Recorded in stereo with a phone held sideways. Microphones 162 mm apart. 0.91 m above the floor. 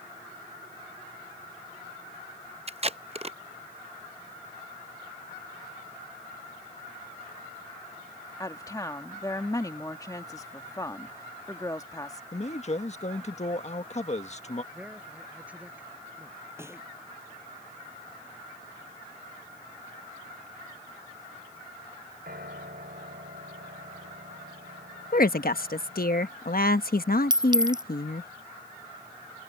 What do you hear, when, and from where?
2.7 s tape being pulled: 40° right (ahead or behind)
8.4 s a woman speaking: 20° left (ahead or behind)
12.3 s a man speaking: 45° left (ahead or behind)
14.7 s a man speaking: 10° right (ahead or behind)
16.6 s a snare drum: 15° right (ahead or behind)
22.2 s a piano: 75° right (ahead or behind)
25.1 s a woman speaking: 65° left (ahead or behind)
27.3 s a clink: 25° right (ahead or behind)